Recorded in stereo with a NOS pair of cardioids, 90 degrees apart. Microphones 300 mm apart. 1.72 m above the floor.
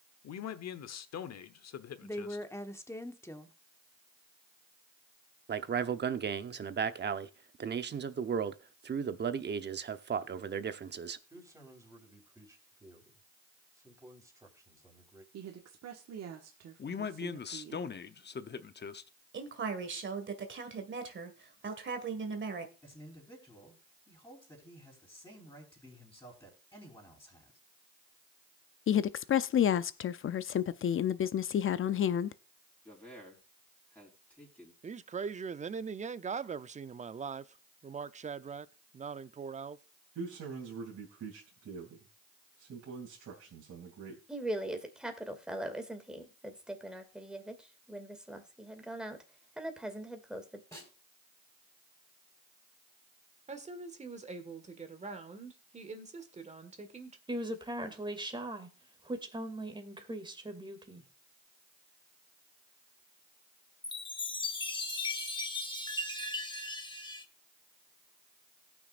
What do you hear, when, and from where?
0.2 s a man speaking: 60° left, 1.0 m
2.0 s a woman speaking: 10° left, 1.3 m
5.5 s a man speaking: 35° right, 0.9 m
11.3 s a man speaking: 10° right, 4 m
15.3 s a woman speaking: 60° right, 1.5 m
16.8 s a man speaking: 35° left, 0.8 m
19.3 s a woman speaking: 40° right, 1.9 m
22.8 s a man speaking: 10° left, 5 m
28.9 s a woman speaking: 45° left, 0.5 m
32.9 s a man speaking: 5° left, 4.5 m
34.8 s a man speaking: 25° right, 0.6 m
40.1 s a man speaking: 55° right, 3 m
44.3 s a woman speaking: straight ahead, 2 m
50.7 s a snare drum: 10° left, 5 m
53.5 s a woman speaking: 25° right, 1.7 m
57.3 s a woman speaking: 15° right, 2.5 m
63.8 s a chime: 15° left, 1.2 m